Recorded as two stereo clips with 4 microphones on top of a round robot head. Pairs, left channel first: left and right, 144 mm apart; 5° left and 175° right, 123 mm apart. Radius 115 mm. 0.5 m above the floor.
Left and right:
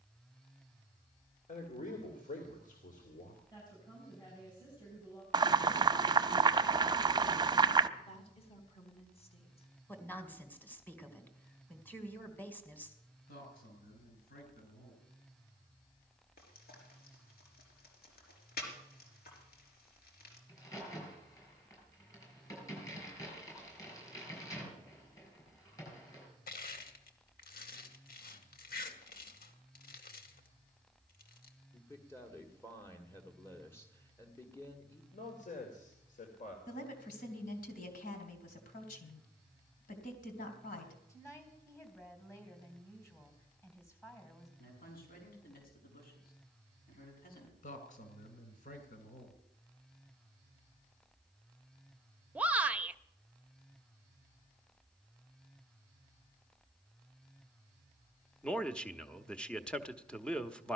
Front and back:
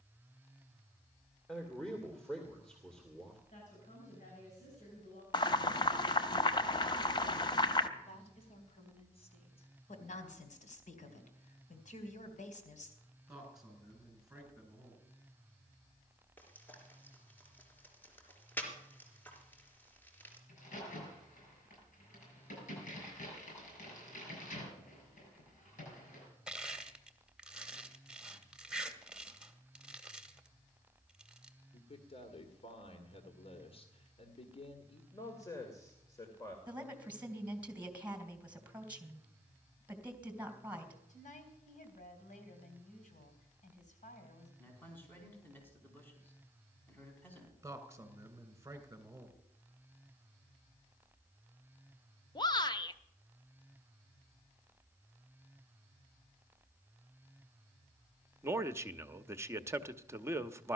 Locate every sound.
1.5 s a man speaking: 90° left, 2.5 m
3.5 s a woman speaking: 30° left, 6 m
5.3 s boiling: 35° right, 0.8 m
8.0 s a woman speaking: 45° left, 4.5 m
9.9 s a woman speaking: 15° left, 2.5 m
13.3 s a man speaking: 100° left, 7 m
16.4 s frying: 80° left, 4 m
20.5 s a crack: 25° left, 7.5 m
26.5 s crushing: 105° left, 1.7 m
31.7 s a man speaking: 20° left, 1.7 m
35.1 s a man speaking: 70° left, 2.5 m
36.7 s a woman speaking: 110° left, 3.5 m
41.1 s a woman speaking: 20° left, 3.5 m
44.6 s a man speaking: 80° left, 4.5 m
47.6 s a man speaking: 120° left, 2.5 m
52.4 s a shout: 15° right, 0.9 m
58.4 s a man speaking: 160° left, 0.9 m